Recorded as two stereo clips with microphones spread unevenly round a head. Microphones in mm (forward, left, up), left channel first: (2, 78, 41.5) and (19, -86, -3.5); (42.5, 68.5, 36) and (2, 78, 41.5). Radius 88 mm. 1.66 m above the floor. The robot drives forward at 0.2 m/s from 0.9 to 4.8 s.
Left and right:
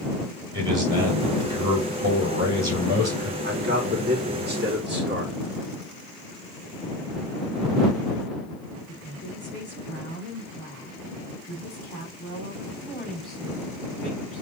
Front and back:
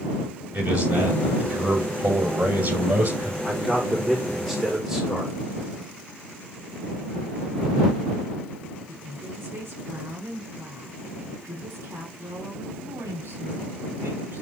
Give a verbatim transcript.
It is then that the curved polar rays are most... I've got the nipple instead of the scarf. His face brown and flat, with his cap well over the morning suit, fingers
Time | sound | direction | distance
0.5 | a man speaking | 155° right | 5.5 m
3.4 | a man speaking | 115° right | 3.5 m
8.9 | a woman speaking | straight behind | 5.5 m
12.7 | a woman speaking | 175° right | 6 m